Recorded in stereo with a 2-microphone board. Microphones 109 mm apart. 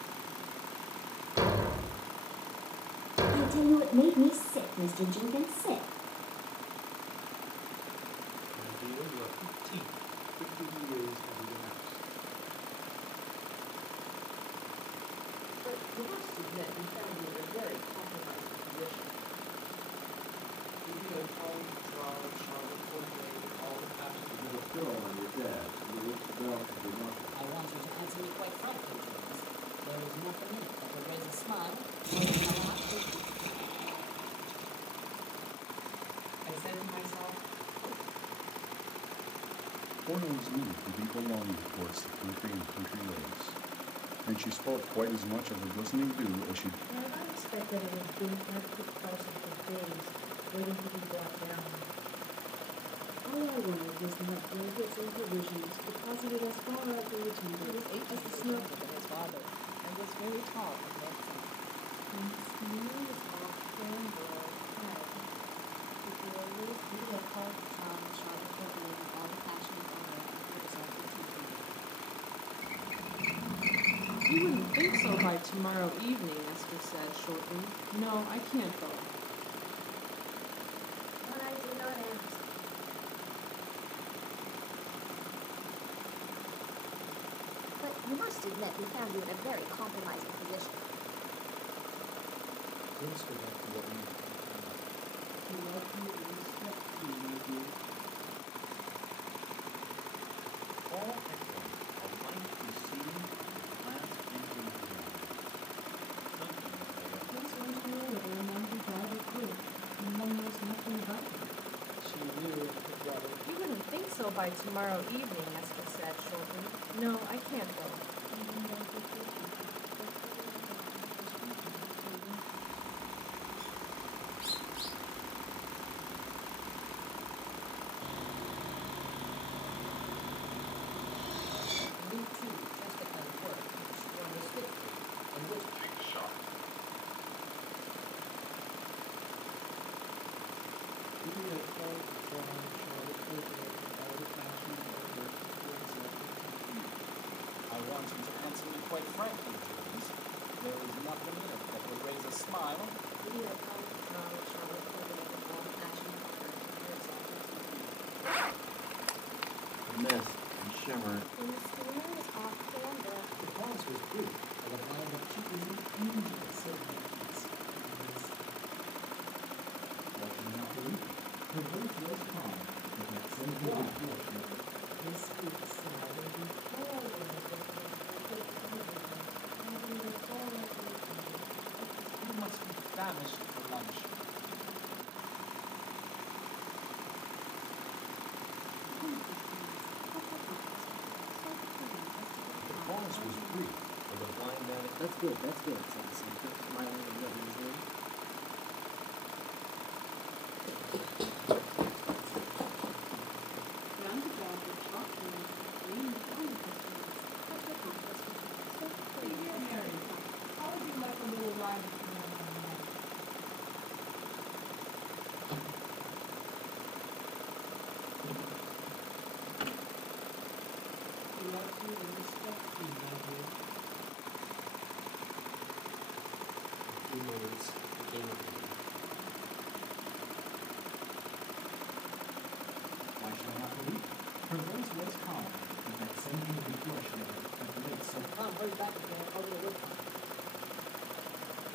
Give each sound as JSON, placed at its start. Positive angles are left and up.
{"t": 1.4, "sound": "a thud", "side_deg": -30, "distance_m": 0.5}
{"t": 3.3, "sound": "a woman speaking", "side_deg": -25, "distance_m": 2.0}
{"t": 8.6, "sound": "a man speaking", "side_deg": -60, "distance_m": 2.0}
{"t": 10.4, "sound": "a man speaking", "side_deg": -10, "distance_m": 2.0}
{"t": 15.6, "sound": "a woman speaking", "side_deg": 0, "distance_m": 2.0}
{"t": 20.9, "sound": "a woman speaking", "side_deg": -5, "distance_m": 5.0}
{"t": 24.3, "sound": "a man speaking", "side_deg": -20, "distance_m": 5.0}
{"t": 27.4, "sound": "a man speaking", "side_deg": -65, "distance_m": 1.8}
{"t": 32.0, "sound": "crumpling", "side_deg": -80, "distance_m": 3.0}
{"t": 36.5, "sound": "a woman speaking", "side_deg": 5, "distance_m": 4.0}
{"t": 40.1, "sound": "a man speaking", "side_deg": -5, "distance_m": 0.6}
{"t": 46.9, "sound": "a woman speaking", "side_deg": 30, "distance_m": 2.5}
{"t": 53.3, "sound": "a woman speaking", "side_deg": -60, "distance_m": 1.4}
{"t": 57.6, "sound": "a woman speaking", "side_deg": 40, "distance_m": 0.8}
{"t": 62.1, "sound": "a woman speaking", "side_deg": 40, "distance_m": 0.8}
{"t": 66.9, "sound": "a woman speaking", "side_deg": -50, "distance_m": 1.7}
{"t": 72.6, "sound": "a squeak", "side_deg": 35, "distance_m": 1.7}
{"t": 74.3, "sound": "a woman speaking", "side_deg": 35, "distance_m": 1.3}
{"t": 81.2, "sound": "a woman speaking", "side_deg": 5, "distance_m": 5.0}
{"t": 87.8, "sound": "a woman speaking", "side_deg": -30, "distance_m": 0.6}
{"t": 93.0, "sound": "a man speaking", "side_deg": -45, "distance_m": 1.9}
{"t": 95.5, "sound": "a man speaking", "side_deg": 10, "distance_m": 7.5}
{"t": 100.9, "sound": "a man speaking", "side_deg": -15, "distance_m": 1.8}
{"t": 107.3, "sound": "a woman speaking", "side_deg": 0, "distance_m": 7.5}
{"t": 112.0, "sound": "a woman speaking", "side_deg": -60, "distance_m": 1.1}
{"t": 113.5, "sound": "a woman speaking", "side_deg": -20, "distance_m": 0.9}
{"t": 118.3, "sound": "a woman speaking", "side_deg": -45, "distance_m": 1.0}
{"t": 122.6, "sound": "a bird", "side_deg": -10, "distance_m": 6.5}
{"t": 128.0, "sound": "sawing", "side_deg": -70, "distance_m": 3.5}
{"t": 132.0, "sound": "a man speaking", "side_deg": -25, "distance_m": 3.0}
{"t": 135.7, "sound": "a man speaking", "side_deg": 30, "distance_m": 1.3}
{"t": 141.2, "sound": "a woman speaking", "side_deg": 15, "distance_m": 7.5}
{"t": 147.7, "sound": "a man speaking", "side_deg": 35, "distance_m": 1.1}
{"t": 153.2, "sound": "a woman speaking", "side_deg": -5, "distance_m": 7.5}
{"t": 158.2, "sound": "a zipper", "side_deg": -15, "distance_m": 0.6}
{"t": 159.9, "sound": "a man speaking", "side_deg": 15, "distance_m": 1.4}
{"t": 161.4, "sound": "a woman speaking", "side_deg": 30, "distance_m": 0.8}
{"t": 163.3, "sound": "a man speaking", "side_deg": -30, "distance_m": 2.0}
{"t": 165.3, "sound": "a woman speaking", "side_deg": -20, "distance_m": 6.0}
{"t": 170.2, "sound": "a man speaking", "side_deg": 20, "distance_m": 4.0}
{"t": 173.6, "sound": "a man speaking", "side_deg": -70, "distance_m": 3.5}
{"t": 175.0, "sound": "a woman speaking", "side_deg": -60, "distance_m": 2.0}
{"t": 176.7, "sound": "a woman speaking", "side_deg": -20, "distance_m": 2.5}
{"t": 182.2, "sound": "a man speaking", "side_deg": 10, "distance_m": 3.5}
{"t": 188.9, "sound": "a woman speaking", "side_deg": -30, "distance_m": 1.4}
{"t": 192.6, "sound": "a man speaking", "side_deg": 30, "distance_m": 1.5}
{"t": 195.0, "sound": "a man speaking", "side_deg": -30, "distance_m": 1.4}
{"t": 200.7, "sound": "running footsteps", "side_deg": -65, "distance_m": 1.8}
{"t": 204.0, "sound": "a woman speaking", "side_deg": -20, "distance_m": 5.0}
{"t": 206.3, "sound": "a woman speaking", "side_deg": -45, "distance_m": 1.8}
{"t": 209.2, "sound": "a woman speaking", "side_deg": 10, "distance_m": 6.0}
{"t": 215.3, "sound": "a drawer", "side_deg": -55, "distance_m": 1.8}
{"t": 221.4, "sound": "a man speaking", "side_deg": -70, "distance_m": 2.5}
{"t": 226.9, "sound": "a man speaking", "side_deg": -45, "distance_m": 2.5}
{"t": 233.2, "sound": "a man speaking", "side_deg": 15, "distance_m": 4.5}
{"t": 238.4, "sound": "a man speaking", "side_deg": -50, "distance_m": 2.0}